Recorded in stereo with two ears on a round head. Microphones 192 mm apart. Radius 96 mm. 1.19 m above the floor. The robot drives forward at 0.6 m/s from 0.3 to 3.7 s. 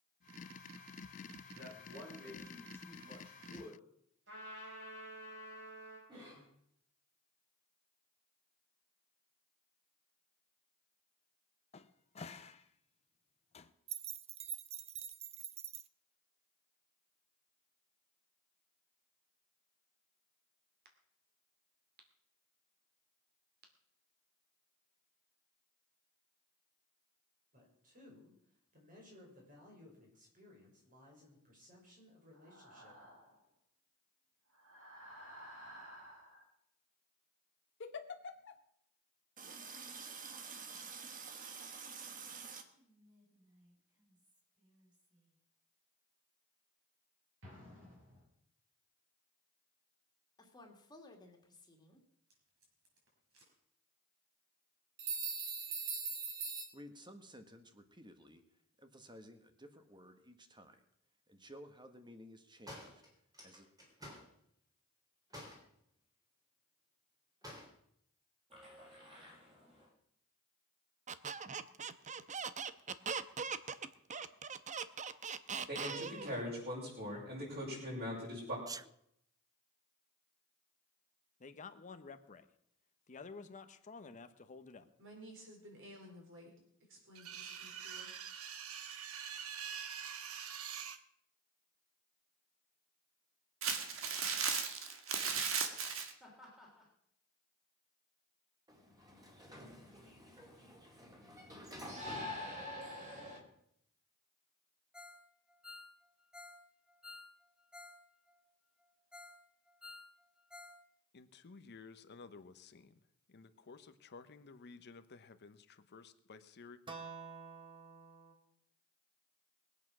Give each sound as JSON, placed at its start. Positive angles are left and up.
{"t": 1.6, "sound": "a man speaking", "side_deg": -45, "distance_m": 8.5}
{"t": 4.3, "sound": "a trumpet", "side_deg": -55, "distance_m": 6.5}
{"t": 6.1, "sound": "a cough", "side_deg": -20, "distance_m": 8.5}
{"t": 11.7, "sound": "a cupboard door", "side_deg": 30, "distance_m": 0.8}
{"t": 13.9, "sound": "keys jangling", "side_deg": -30, "distance_m": 0.6}
{"t": 20.9, "sound": "a crack", "side_deg": -50, "distance_m": 2.5}
{"t": 27.5, "sound": "a man speaking", "side_deg": -40, "distance_m": 6.0}
{"t": 32.3, "sound": "breathing", "side_deg": -65, "distance_m": 7.0}
{"t": 37.8, "sound": "a giggle", "side_deg": 55, "distance_m": 1.2}
{"t": 39.4, "sound": "a running tap", "side_deg": -40, "distance_m": 1.3}
{"t": 42.7, "sound": "whispering", "side_deg": -20, "distance_m": 10.0}
{"t": 47.4, "sound": "an explosion", "side_deg": -60, "distance_m": 6.5}
{"t": 50.4, "sound": "a woman speaking", "side_deg": 20, "distance_m": 2.5}
{"t": 52.3, "sound": "tape being pulled", "side_deg": -75, "distance_m": 6.0}
{"t": 55.0, "sound": "a bell", "side_deg": -60, "distance_m": 3.0}
{"t": 56.7, "sound": "a man speaking", "side_deg": -20, "distance_m": 1.5}
{"t": 62.7, "sound": "a door slam", "side_deg": -20, "distance_m": 4.0}
{"t": 68.5, "sound": "a splash", "side_deg": -25, "distance_m": 9.5}
{"t": 71.1, "sound": "a squeak", "side_deg": -35, "distance_m": 0.6}
{"t": 75.7, "sound": "a man speaking", "side_deg": -50, "distance_m": 5.5}
{"t": 78.7, "sound": "a sneeze", "side_deg": -15, "distance_m": 0.5}
{"t": 81.4, "sound": "a man speaking", "side_deg": 35, "distance_m": 1.1}
{"t": 85.0, "sound": "a woman speaking", "side_deg": -65, "distance_m": 5.0}
{"t": 87.2, "sound": "cutlery clinking", "side_deg": -70, "distance_m": 1.0}
{"t": 93.6, "sound": "crumpling", "side_deg": -65, "distance_m": 1.6}
{"t": 96.2, "sound": "laughter", "side_deg": 0, "distance_m": 3.5}
{"t": 98.7, "sound": "a sliding door", "side_deg": -20, "distance_m": 3.0}
{"t": 101.8, "sound": "a shout", "side_deg": -35, "distance_m": 5.0}
{"t": 104.9, "sound": "a ringtone", "side_deg": -5, "distance_m": 3.0}
{"t": 111.1, "sound": "a man speaking", "side_deg": 55, "distance_m": 1.1}
{"t": 116.9, "sound": "a guitar", "side_deg": -25, "distance_m": 1.8}